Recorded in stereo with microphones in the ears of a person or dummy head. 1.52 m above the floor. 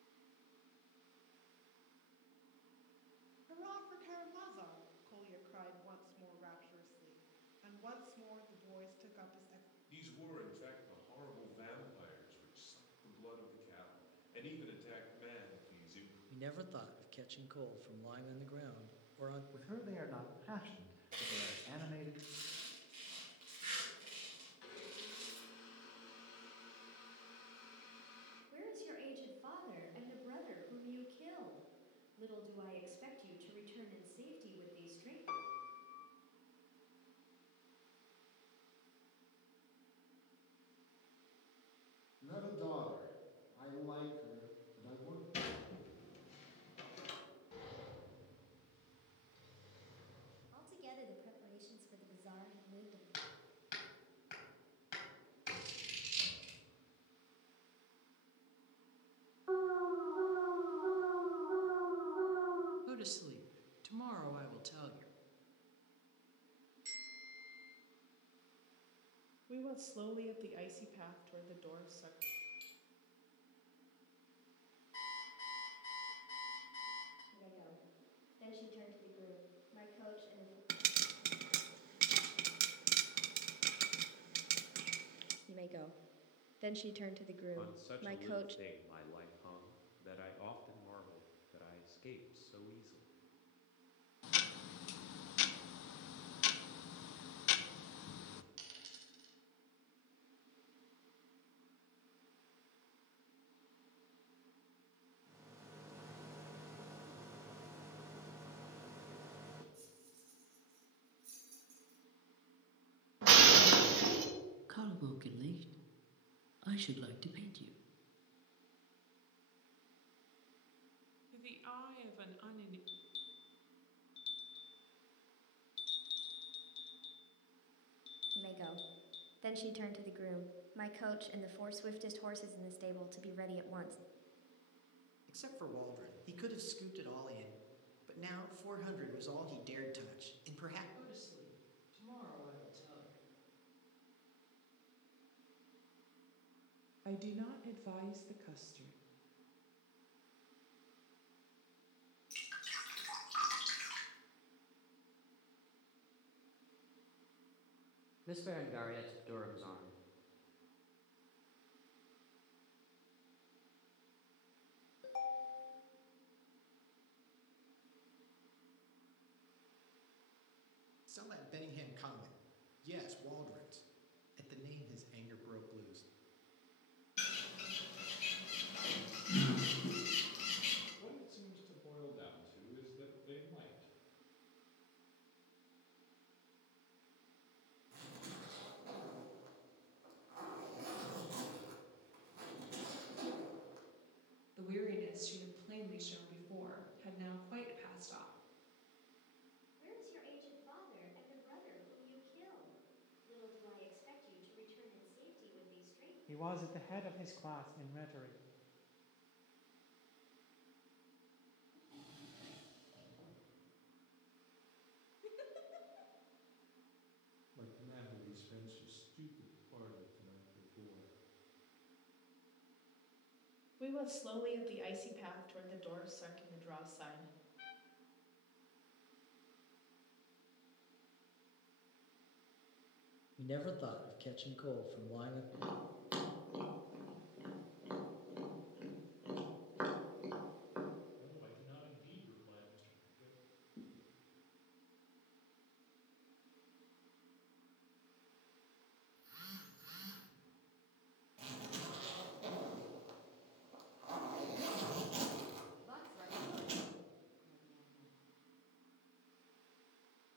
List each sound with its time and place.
3.5 s a woman speaking: 45° right (ahead or behind), 1.3 m
9.9 s a man speaking: 30° left (ahead or behind), 2.5 m
16.3 s a man speaking: 65° right (ahead or behind), 0.7 m
19.5 s a man speaking: 5° right (ahead or behind), 1.4 m
21.1 s crushing: 35° right (ahead or behind), 3 m
24.6 s a blender: 65° left (ahead or behind), 3 m
28.5 s a woman speaking: 35° right (ahead or behind), 1.6 m
35.3 s a piano: 45° left (ahead or behind), 1.1 m
42.2 s a man speaking: 30° left (ahead or behind), 4 m
45.3 s a sliding door: 35° left (ahead or behind), 1.7 m
47.5 s a sliding door: 30° left (ahead or behind), 5 m
50.5 s a woman speaking: 35° right (ahead or behind), 1.3 m
53.1 s hammering: 50° left (ahead or behind), 5 m
55.5 s scissors: 65° right (ahead or behind), 3.5 m
59.5 s an alarm: 10° right (ahead or behind), 0.8 m
62.9 s a woman speaking: 75° right (ahead or behind), 0.9 m
66.8 s a bell: 20° right (ahead or behind), 4.5 m
69.5 s a woman speaking: 35° right (ahead or behind), 0.6 m
72.2 s a chime: 35° right (ahead or behind), 3 m
74.9 s an alarm clock: 30° left (ahead or behind), 4 m
77.3 s a woman speaking: 30° left (ahead or behind), 2.5 m
80.7 s a pop: 50° right (ahead or behind), 0.5 m
85.5 s a woman speaking: 40° right (ahead or behind), 0.6 m
87.6 s a man speaking: 60° left (ahead or behind), 0.7 m
94.2 s ticking: 65° left (ahead or behind), 0.6 m
98.6 s a dropped coin: 70° right (ahead or behind), 2 m
105.3 s a rattle: 5° right (ahead or behind), 0.8 m
109.7 s keys jangling: 65° right (ahead or behind), 3.5 m
113.2 s breaking glass: 55° right (ahead or behind), 1.2 m
114.7 s a man speaking: 65° right (ahead or behind), 0.7 m
121.3 s a woman speaking: 90° right, 0.9 m
122.9 s a bell: 30° left (ahead or behind), 1.0 m
128.3 s a woman speaking: 60° right (ahead or behind), 0.8 m
135.3 s a man speaking: 80° right, 1.3 m
140.9 s a woman speaking: 25° right (ahead or behind), 4.5 m
147.1 s a woman speaking: 60° right (ahead or behind), 0.6 m
152.3 s dripping: centre (ahead or behind), 4.5 m
158.3 s a man speaking: 5° right (ahead or behind), 0.8 m
165.0 s a ringtone: 65° left (ahead or behind), 1.1 m
171.1 s a man speaking: 60° right (ahead or behind), 0.9 m
177.2 s a bird: 35° left (ahead or behind), 2 m
181.0 s a man speaking: 20° left (ahead or behind), 2.5 m
187.9 s a zipper: 45° right (ahead or behind), 1.9 m
194.6 s a woman speaking: 55° right (ahead or behind), 3.5 m
199.8 s a woman speaking: 10° left (ahead or behind), 5 m
206.3 s a man speaking: 15° left (ahead or behind), 0.7 m
211.7 s a drawer: 25° right (ahead or behind), 3.5 m
215.2 s a giggle: 55° left (ahead or behind), 1.1 m
217.6 s a man speaking: 55° right (ahead or behind), 1.1 m
223.8 s a woman speaking: 5° right (ahead or behind), 2.5 m
227.6 s a trumpet: 60° left (ahead or behind), 1.0 m
233.4 s a man speaking: 25° left (ahead or behind), 0.8 m
235.5 s tapping: 10° right (ahead or behind), 2.5 m
241.2 s a man speaking: 65° left (ahead or behind), 3 m
243.8 s a thud: 15° left (ahead or behind), 2.5 m
249.2 s a phone buzzing: 20° right (ahead or behind), 1.4 m
251.4 s a zipper: 35° right (ahead or behind), 1.9 m
255.8 s a woman speaking: 10° right (ahead or behind), 1.4 m